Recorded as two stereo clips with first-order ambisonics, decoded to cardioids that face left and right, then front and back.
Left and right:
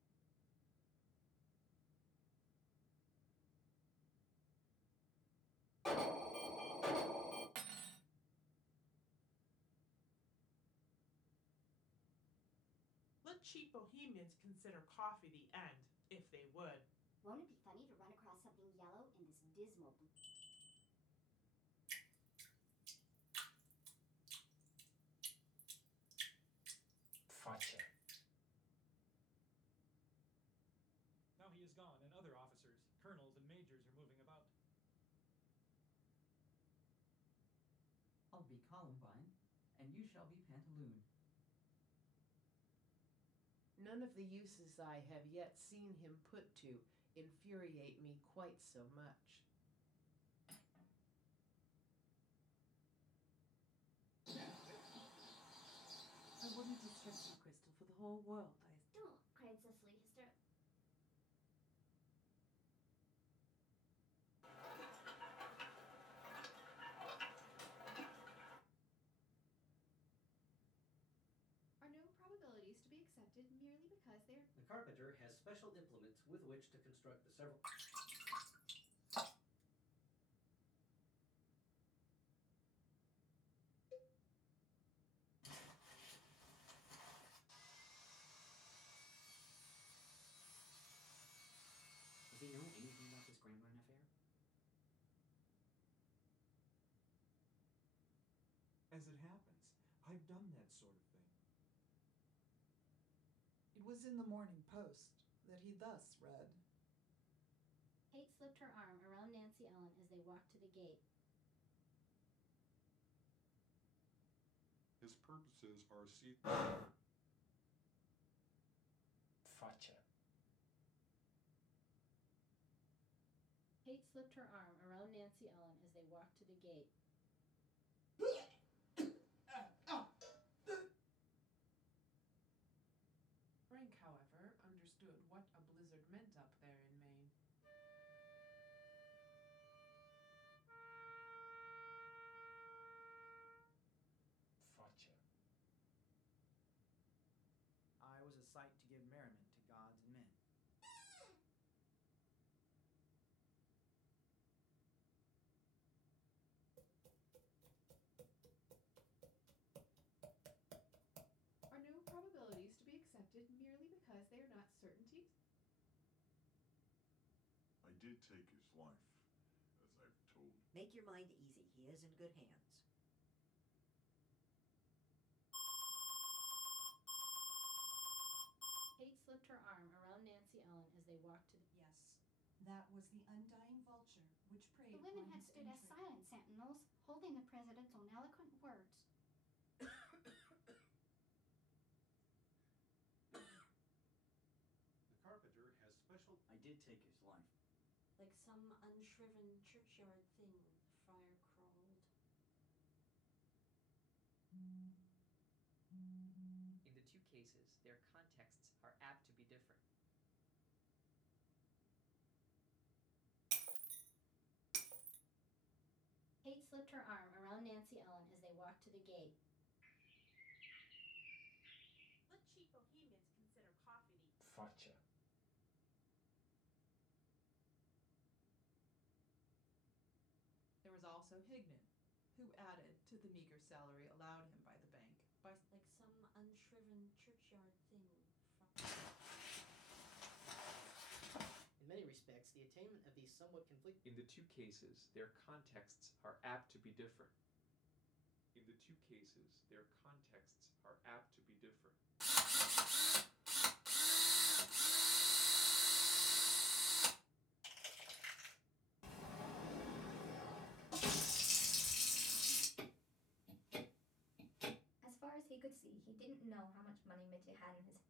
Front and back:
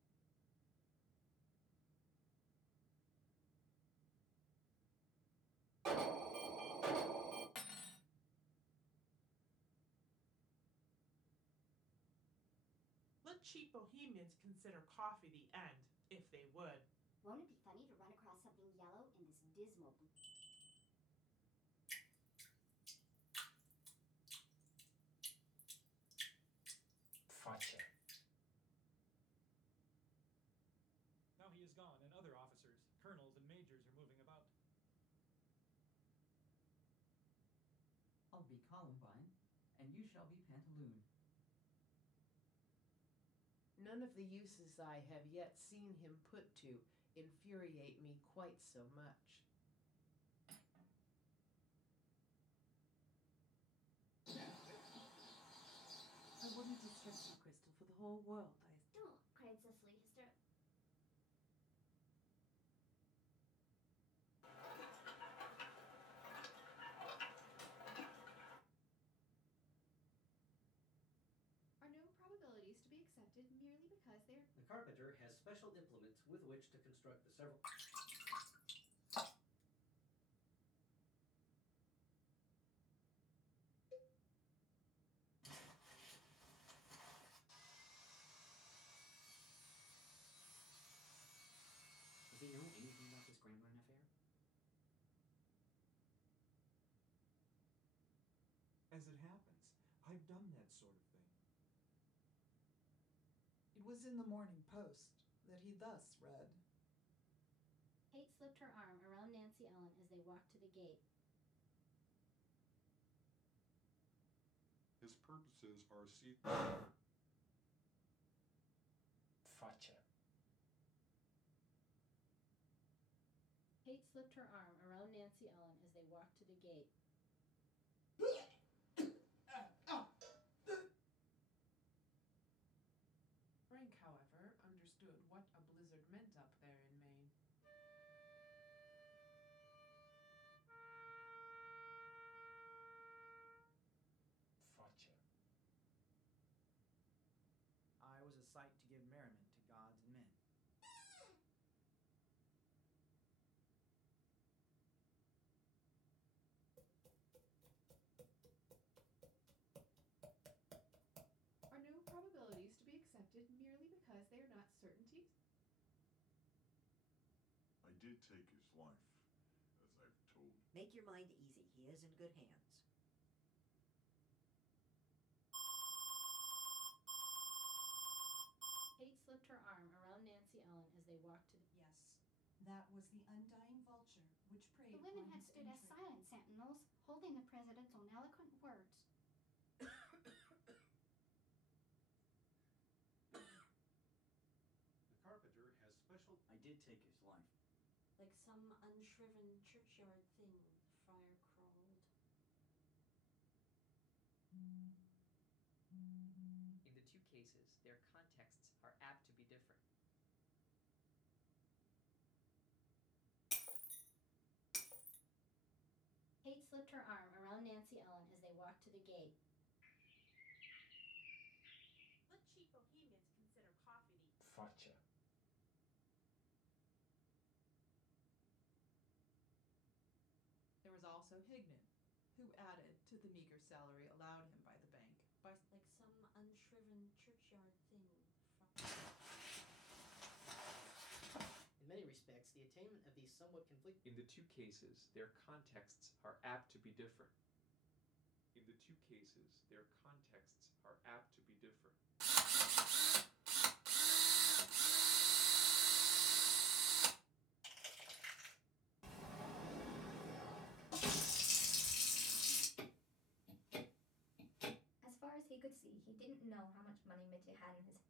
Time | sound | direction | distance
5.8 | an alarm | 155° left | 1.2 m
7.5 | cutlery clinking | 55° right | 0.6 m
13.2 | a woman speaking | 120° left | 0.7 m
17.2 | a woman speaking | 45° left | 1.1 m
20.2 | a bell | 60° left | 1.9 m
21.9 | dripping | 85° right | 1.0 m
27.3 | a man speaking | 10° left | 1.5 m
31.4 | a man speaking | 165° right | 0.6 m
38.3 | a man speaking | 15° left | 1.8 m
43.8 | a woman speaking | 45° right | 0.6 m
50.5 | cutlery clinking | 165° left | 1.1 m
54.3 | a bird | 45° left | 1.2 m
56.4 | a woman speaking | 25° left | 0.8 m
58.9 | a woman speaking | 5° right | 1.0 m
64.4 | dishes clattering | 20° left | 0.8 m
67.6 | a snare drum | 45° left | 1.6 m
71.8 | a woman speaking | 30° left | 1.0 m
74.6 | a man speaking | 25° left | 1.3 m
77.6 | dripping | 5° right | 1.4 m
83.9 | a cowbell | 45° left | 1.2 m
85.4 | crumpling | 75° left | 1.7 m
87.5 | sawing | 40° left | 1.5 m
92.3 | a man speaking | 30° left | 1.1 m
98.9 | a man speaking | 165° right | 0.7 m
103.8 | a woman speaking | 65° right | 0.7 m
108.1 | a woman speaking | 100° right | 1.1 m
115.0 | a man speaking | 110° right | 0.5 m
116.4 | breathing | 65° left | 0.9 m
119.5 | a man speaking | 90° left | 0.7 m
123.8 | a woman speaking | straight ahead | 1.3 m
128.2 | a shout | 5° left | 1.5 m
130.2 | a cowbell | 150° left | 0.8 m
133.7 | a woman speaking | 25° right | 1.0 m
137.6 | a flute | 40° left | 1.2 m
140.7 | a trumpet | 90° left | 1.0 m
144.6 | a man speaking | 70° left | 1.8 m
148.0 | a man speaking | 105° left | 0.5 m
150.8 | a cupboard door | 35° left | 1.1 m
156.8 | tapping | 115° right | 0.7 m
161.7 | a woman speaking | 115° left | 0.7 m
167.8 | a man speaking | 40° left | 1.2 m
170.7 | a woman speaking | 150° right | 0.6 m
175.5 | an alarm | 105° left | 1.5 m
179.0 | a woman speaking | 110° right | 0.7 m
181.7 | a woman speaking | 60° right | 0.9 m
184.9 | a woman speaking | 25° left | 0.8 m
189.8 | a cough | 170° left | 0.7 m
195.1 | a man speaking | 105° right | 0.9 m
196.5 | a man speaking | 40° left | 1.7 m
198.2 | a woman speaking | 15° left | 1.5 m
204.5 | a phone buzzing | 55° left | 1.3 m
206.8 | a man speaking | 25° right | 0.6 m
213.5 | breaking glass | 75° right | 0.6 m
216.4 | a woman speaking | 15° left | 1.7 m
219.8 | a bird | 20° left | 1.0 m
222.3 | a woman speaking | 20° left | 1.6 m
224.4 | a man speaking | 20° left | 0.6 m
230.8 | a woman speaking | 15° left | 0.8 m
235.7 | a woman speaking | 20° right | 1.0 m
238.8 | crumpling | 70° left | 0.6 m
241.8 | a man speaking | 75° right | 0.7 m
244.1 | a man speaking | 55° left | 0.7 m
248.6 | a man speaking | 140° right | 0.8 m
252.2 | a drill | straight behind | 0.7 m
257.6 | crushing | 60° left | 1.5 m
259.0 | a sliding door | 80° left | 0.8 m
260.9 | a running tap | 30° left | 0.8 m
262.8 | ticking | 15° left | 1.4 m
265.0 | a woman speaking | 45° left | 1.6 m